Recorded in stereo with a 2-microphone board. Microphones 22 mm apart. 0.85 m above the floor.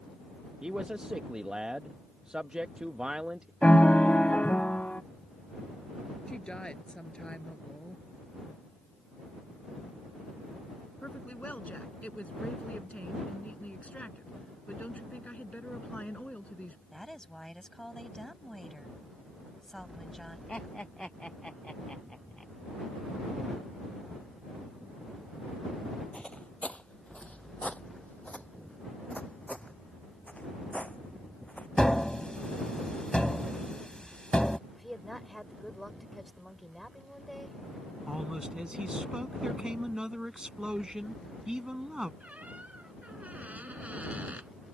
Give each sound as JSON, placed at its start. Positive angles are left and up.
{"t": 0.6, "sound": "a man speaking", "side_deg": -35}
{"t": 3.6, "sound": "a piano", "side_deg": 65}
{"t": 6.3, "sound": "a woman speaking", "side_deg": 35}
{"t": 11.0, "sound": "a woman speaking", "side_deg": 60}
{"t": 16.9, "sound": "a woman speaking", "side_deg": 20}
{"t": 20.5, "sound": "laughter", "side_deg": 50}
{"t": 26.1, "sound": "footsteps", "side_deg": 55}
{"t": 31.8, "sound": "tapping", "side_deg": 40}
{"t": 34.8, "sound": "a woman speaking", "side_deg": 0}
{"t": 38.1, "sound": "a man speaking", "side_deg": -30}
{"t": 42.2, "sound": "a squeak", "side_deg": -70}